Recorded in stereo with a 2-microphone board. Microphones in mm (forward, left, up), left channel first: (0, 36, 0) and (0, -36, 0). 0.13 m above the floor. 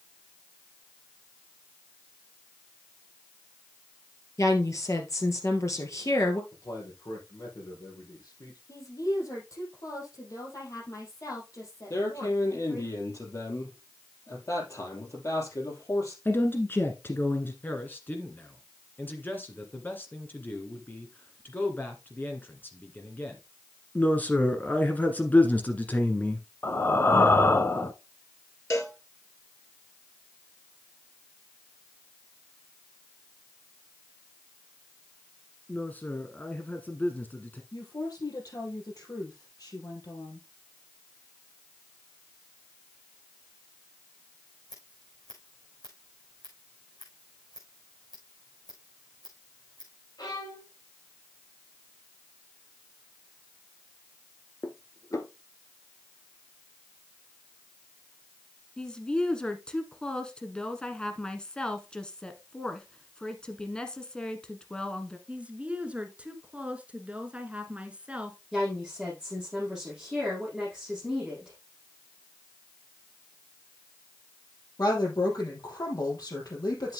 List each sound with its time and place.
4.4 s a woman speaking: 50° left (ahead or behind), 2 m
6.5 s a man speaking: 70° left (ahead or behind), 4 m
8.7 s a woman speaking: 55° left (ahead or behind), 4.5 m
11.9 s a man speaking: 55° left (ahead or behind), 4 m
16.2 s a woman speaking: 35° left (ahead or behind), 1.3 m
17.6 s a man speaking: 30° left (ahead or behind), 1.6 m
23.9 s a man speaking: 25° left (ahead or behind), 1.5 m
26.6 s breathing: 35° left (ahead or behind), 0.6 m
28.7 s a cowbell: 45° left (ahead or behind), 2.5 m
35.7 s a man speaking: 25° left (ahead or behind), 1.1 m
37.7 s a woman speaking: 65° left (ahead or behind), 3.5 m
44.7 s scissors: 75° left (ahead or behind), 6 m
50.2 s a violin: 65° left (ahead or behind), 3.5 m
54.6 s dishes clattering: 55° left (ahead or behind), 1.2 m
58.8 s a woman speaking: 15° left (ahead or behind), 1.3 m
65.3 s a woman speaking: 20° right (ahead or behind), 1.5 m
68.5 s a woman speaking: 5° left (ahead or behind), 5.5 m
74.8 s a woman speaking: 65° left (ahead or behind), 4 m